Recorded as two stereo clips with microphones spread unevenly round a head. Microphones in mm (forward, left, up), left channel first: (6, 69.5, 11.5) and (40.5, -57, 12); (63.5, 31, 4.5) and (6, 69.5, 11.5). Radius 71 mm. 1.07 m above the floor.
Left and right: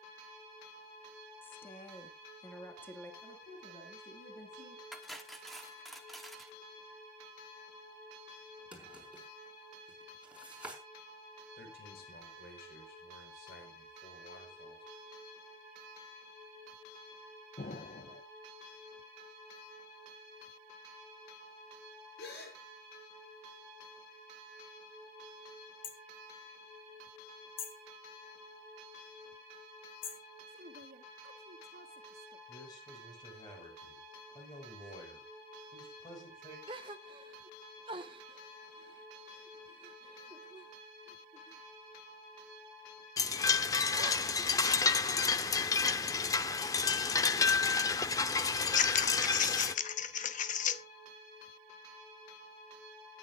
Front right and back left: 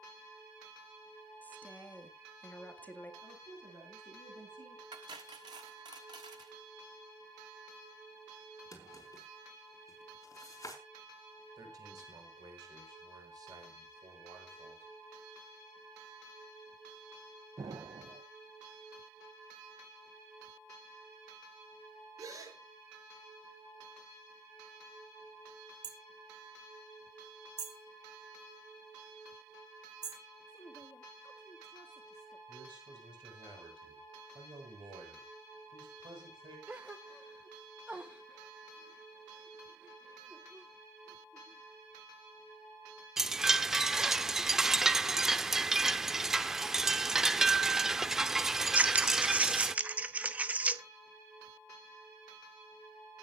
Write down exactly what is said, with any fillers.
Stay. Interrupted like, oh, what are those that you've been seeing? Thirteen small glaciers, more in sight than four waterfalls. This was Mister Haverty, a young lawyer, whose pleasant face...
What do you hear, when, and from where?
1.4 s a woman speaking: 30° left, 2 m
3.2 s a woman speaking: 155° left, 9.5 m
4.9 s cutlery clinking: 165° right, 1.1 m
8.7 s a drawer: 5° left, 5.5 m
11.6 s a man speaking: 125° left, 4.5 m
17.6 s an explosion: 130° left, 0.8 m
22.2 s a gasp: 115° left, 5 m
25.8 s hammering: 135° left, 1.8 m
30.5 s a woman speaking: 80° right, 1.7 m
32.5 s a man speaking: 170° left, 5.5 m
36.7 s a gasp: 135° right, 0.9 m
43.2 s a chime: 85° left, 0.7 m
48.8 s scissors: 75° left, 1.0 m